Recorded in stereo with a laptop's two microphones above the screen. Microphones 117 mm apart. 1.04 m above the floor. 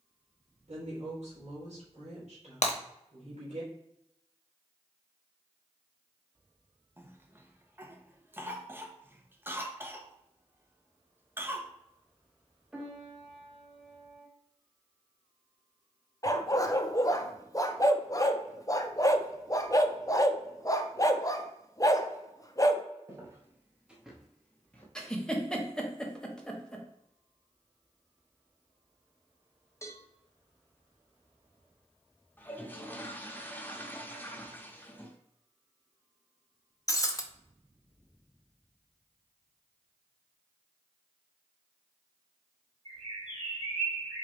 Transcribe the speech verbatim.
Then the oak's lowest branch died, and he began.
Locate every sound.
0.7 s a woman speaking: 80° right, 2.0 m
2.6 s breaking glass: 70° left (ahead or behind), 0.7 m
7.0 s a cough: 20° right (ahead or behind), 1.0 m
12.7 s a piano: 5° right (ahead or behind), 0.8 m
16.2 s a dog barking: 30° left (ahead or behind), 0.5 m
23.1 s footsteps: 25° right (ahead or behind), 1.1 m; by 24.9 s 10° left (ahead or behind), 1.2 m
24.9 s a giggle: 5° left (ahead or behind), 0.9 m
29.8 s a cowbell: 25° left (ahead or behind), 0.9 m
32.4 s a toilet flushing: 15° left (ahead or behind), 0.6 m
36.9 s breaking glass: 30° left (ahead or behind), 0.7 m
42.9 s a bird: 60° right (ahead or behind), 2 m